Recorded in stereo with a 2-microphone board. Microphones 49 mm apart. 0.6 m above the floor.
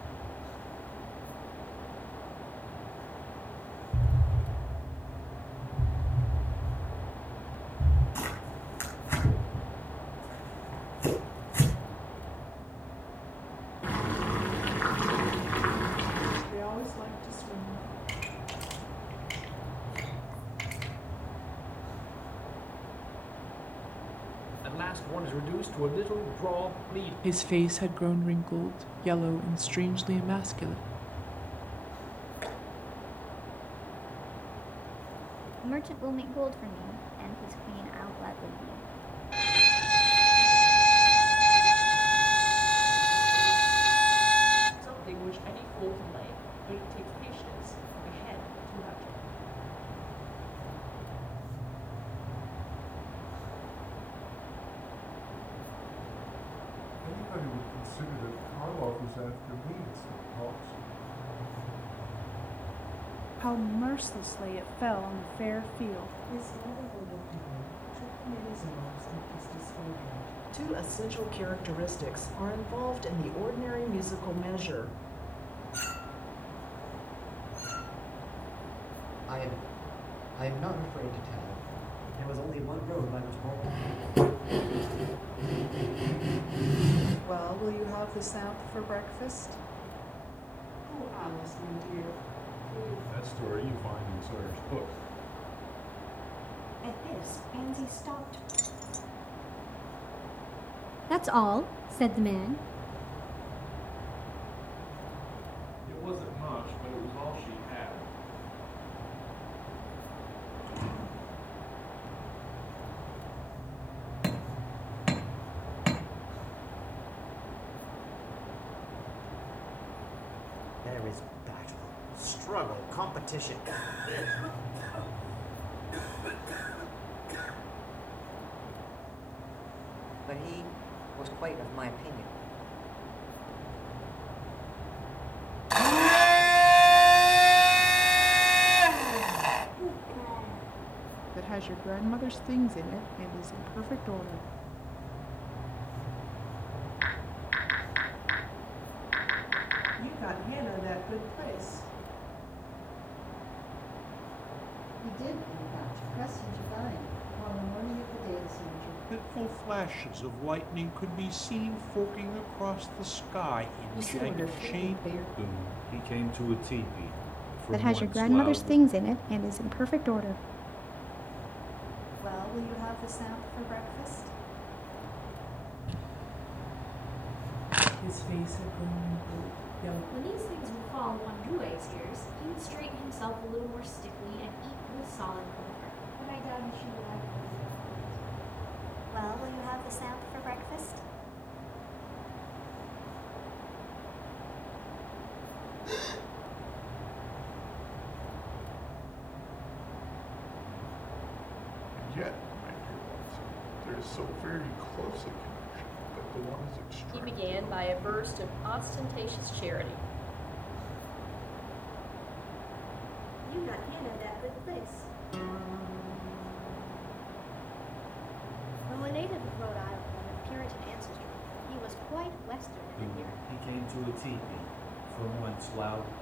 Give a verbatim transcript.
One is reduced to a little raw meat. His face had grown wrinkled, yellow, and strangely emasculate. The merchant will make gold for me, and his queen I'll gladly be. Something which any fool can lay, but it takes patience from the head to touch it. Anybody would consider that Karlov is after me instead of Hawks. How mercilessly it fell on the fair field. His lovable opinion took his arms and kissed his forehead. Two essential characteristics are involved in the ordinary musical measure. I am, I am not afraid to tell. There was only one road by which mortal. Well, will you have the South for breakfast? Oh, Alice, my dear. Please. That story you find in Sawyer's book. At this, Pansy stopped. That's all, said the man. It wasn't much, but it was all she had. There is battle, struggle, competition. But he was quite of my opinion. That has your grandmother's things in it and is in perfect order. You got Hannah in that good place. He did, in fact, press him to dine on the morning of the day of the signature. Fitful flashes of lightning could be seen forking across the sky in jagged chain. He came to a teepee. That has your grandmother's loud. Things in it and is in perfect order. Well, will you have the South for breakfast? His face had grown wrinkled, yellow. When these things would fall on Drouet's ears, he would straighten himself a little more stiffly and eat with solid comfort. But I doubt if she would like it. Well, will you have the South for breakfast? And yet, my dear Watson, there is so very close a connection that the one is extreme. He began by a burst of ostentatious charity. You got Hannah that good place. Though a native of Rhode Island and of Puritan ancestry, he was quite Western in appearance. He came to a teepee, from whence loud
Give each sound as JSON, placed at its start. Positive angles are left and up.
{"t": 3.9, "sound": "an explosion", "side_deg": -30, "distance_m": 4.0}
{"t": 8.2, "sound": "tearing paper", "side_deg": 60, "distance_m": 5.0}
{"t": 13.8, "sound": "boiling", "side_deg": 40, "distance_m": 5.0}
{"t": 16.5, "sound": "a woman speaking", "side_deg": 30, "distance_m": 5.5}
{"t": 18.1, "sound": "a pop", "side_deg": 10, "distance_m": 5.0}
{"t": 24.6, "sound": "a man speaking", "side_deg": 35, "distance_m": 2.0}
{"t": 27.2, "sound": "a woman speaking", "side_deg": -20, "distance_m": 0.7}
{"t": 32.4, "sound": "tapping", "side_deg": 50, "distance_m": 8.5}
{"t": 35.6, "sound": "a woman speaking", "side_deg": -25, "distance_m": 0.8}
{"t": 39.3, "sound": "a violin", "side_deg": 20, "distance_m": 0.7}
{"t": 44.8, "sound": "a woman speaking", "side_deg": 20, "distance_m": 4.0}
{"t": 57.0, "sound": "a man speaking", "side_deg": 65, "distance_m": 3.5}
{"t": 63.4, "sound": "a woman speaking", "side_deg": 35, "distance_m": 0.8}
{"t": 66.3, "sound": "a woman speaking", "side_deg": 40, "distance_m": 3.0}
{"t": 70.5, "sound": "a woman speaking", "side_deg": 30, "distance_m": 2.0}
{"t": 75.7, "sound": "a clink", "side_deg": 50, "distance_m": 7.0}
{"t": 79.3, "sound": "a man speaking", "side_deg": -25, "distance_m": 3.0}
{"t": 82.2, "sound": "a man speaking", "side_deg": 60, "distance_m": 4.0}
{"t": 83.6, "sound": "cutlery clinking", "side_deg": 5, "distance_m": 8.0}
{"t": 87.2, "sound": "a woman speaking", "side_deg": 75, "distance_m": 2.0}
{"t": 90.9, "sound": "a woman speaking", "side_deg": 15, "distance_m": 5.5}
{"t": 93.1, "sound": "a man speaking", "side_deg": 25, "distance_m": 4.0}
{"t": 96.8, "sound": "a woman speaking", "side_deg": 30, "distance_m": 6.0}
{"t": 98.5, "sound": "keys jangling", "side_deg": 15, "distance_m": 0.5}
{"t": 101.1, "sound": "a woman speaking", "side_deg": -5, "distance_m": 0.5}
{"t": 105.9, "sound": "a man speaking", "side_deg": 35, "distance_m": 5.0}
{"t": 110.6, "sound": "a thud", "side_deg": 65, "distance_m": 3.0}
{"t": 114.2, "sound": "hammering", "side_deg": 5, "distance_m": 3.0}
{"t": 120.8, "sound": "a man speaking", "side_deg": 60, "distance_m": 2.0}
{"t": 123.7, "sound": "a cough", "side_deg": 55, "distance_m": 8.0}
{"t": 130.3, "sound": "a man speaking", "side_deg": -5, "distance_m": 1.9}
{"t": 135.7, "sound": "a blender", "side_deg": 15, "distance_m": 1.3}
{"t": 139.8, "sound": "a child speaking", "side_deg": 35, "distance_m": 7.0}
{"t": 141.3, "sound": "a woman speaking", "side_deg": 10, "distance_m": 0.7}
{"t": 147.0, "sound": "typing on a keyboard", "side_deg": 40, "distance_m": 5.0}
{"t": 150.0, "sound": "a woman speaking", "side_deg": 60, "distance_m": 4.5}
{"t": 155.0, "sound": "a woman speaking", "side_deg": 70, "distance_m": 4.5}
{"t": 159.1, "sound": "a man speaking", "side_deg": -10, "distance_m": 1.2}
{"t": 163.9, "sound": "a woman speaking", "side_deg": 15, "distance_m": 2.0}
{"t": 165.4, "sound": "a man speaking", "side_deg": 35, "distance_m": 1.9}
{"t": 167.7, "sound": "a woman speaking", "side_deg": -10, "distance_m": 0.6}
{"t": 172.2, "sound": "a woman speaking", "side_deg": 65, "distance_m": 3.5}
{"t": 175.9, "sound": "crumpling", "side_deg": -35, "distance_m": 0.6}
{"t": 178.0, "sound": "a woman speaking", "side_deg": 60, "distance_m": 7.5}
{"t": 180.1, "sound": "a woman speaking", "side_deg": -5, "distance_m": 5.5}
{"t": 186.2, "sound": "a woman speaking", "side_deg": 60, "distance_m": 4.5}
{"t": 189.1, "sound": "a woman speaking", "side_deg": -55, "distance_m": 1.5}
{"t": 195.8, "sound": "a gasp", "side_deg": 10, "distance_m": 2.0}
{"t": 201.9, "sound": "a man speaking", "side_deg": 5, "distance_m": 2.5}
{"t": 207.1, "sound": "a woman speaking", "side_deg": -40, "distance_m": 1.6}
{"t": 213.5, "sound": "a woman speaking", "side_deg": 45, "distance_m": 7.0}
{"t": 215.3, "sound": "a guitar", "side_deg": 0, "distance_m": 4.0}
{"t": 218.9, "sound": "a woman speaking", "side_deg": 25, "distance_m": 1.5}
{"t": 223.0, "sound": "a man speaking", "side_deg": 55, "distance_m": 4.0}